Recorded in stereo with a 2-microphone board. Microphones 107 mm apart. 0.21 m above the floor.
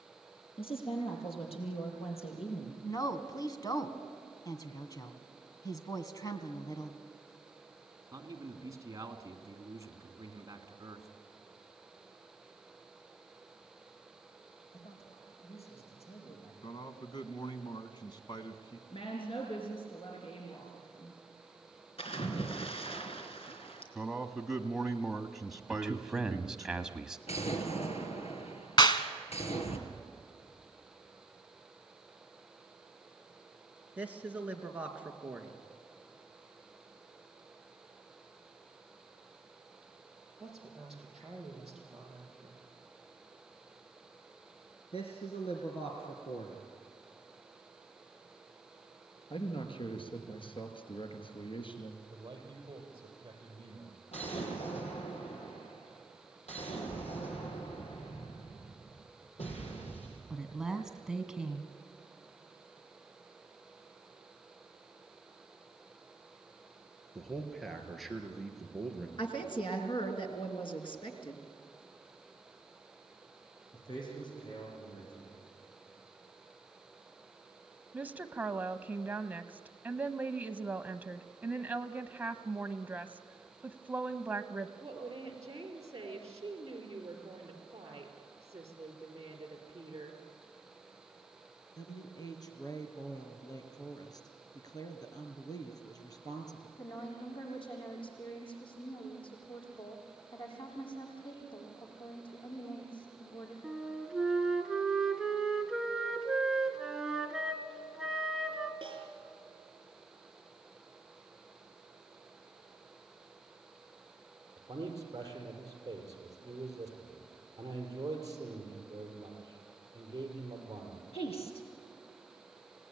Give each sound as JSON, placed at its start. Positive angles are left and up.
{"t": 0.6, "sound": "a woman speaking", "side_deg": 60, "distance_m": 5.0}
{"t": 2.8, "sound": "a woman speaking", "side_deg": 35, "distance_m": 2.0}
{"t": 8.1, "sound": "a man speaking", "side_deg": -30, "distance_m": 2.0}
{"t": 14.7, "sound": "a man speaking", "side_deg": 70, "distance_m": 9.5}
{"t": 16.6, "sound": "a man speaking", "side_deg": 45, "distance_m": 1.8}
{"t": 18.9, "sound": "a woman speaking", "side_deg": 55, "distance_m": 4.0}
{"t": 22.0, "sound": "a splash", "side_deg": 65, "distance_m": 3.5}
{"t": 23.9, "sound": "a man speaking", "side_deg": 0, "distance_m": 1.2}
{"t": 25.7, "sound": "a man speaking", "side_deg": -5, "distance_m": 1.2}
{"t": 27.3, "sound": "an explosion", "side_deg": 75, "distance_m": 3.0}
{"t": 28.8, "sound": "a clap", "side_deg": 45, "distance_m": 1.4}
{"t": 34.0, "sound": "a man speaking", "side_deg": -10, "distance_m": 2.5}
{"t": 40.4, "sound": "a woman speaking", "side_deg": -5, "distance_m": 6.0}
{"t": 44.9, "sound": "a man speaking", "side_deg": 70, "distance_m": 3.0}
{"t": 49.3, "sound": "a man speaking", "side_deg": 50, "distance_m": 3.0}
{"t": 52.1, "sound": "a man speaking", "side_deg": -35, "distance_m": 5.5}
{"t": 54.1, "sound": "an explosion", "side_deg": 80, "distance_m": 5.5}
{"t": 60.3, "sound": "a woman speaking", "side_deg": -5, "distance_m": 1.7}
{"t": 67.2, "sound": "a man speaking", "side_deg": 0, "distance_m": 3.5}
{"t": 69.2, "sound": "a woman speaking", "side_deg": 50, "distance_m": 3.0}
{"t": 73.7, "sound": "a man speaking", "side_deg": 45, "distance_m": 8.5}
{"t": 77.9, "sound": "a woman speaking", "side_deg": -15, "distance_m": 1.0}
{"t": 84.8, "sound": "a woman speaking", "side_deg": -35, "distance_m": 4.5}
{"t": 91.8, "sound": "a woman speaking", "side_deg": 40, "distance_m": 3.0}
{"t": 96.8, "sound": "a woman speaking", "side_deg": 50, "distance_m": 8.0}
{"t": 103.6, "sound": "a flute", "side_deg": -5, "distance_m": 1.6}
{"t": 108.8, "sound": "a snare drum", "side_deg": -50, "distance_m": 5.0}
{"t": 114.6, "sound": "a man speaking", "side_deg": -35, "distance_m": 5.5}
{"t": 121.1, "sound": "a woman speaking", "side_deg": 65, "distance_m": 4.0}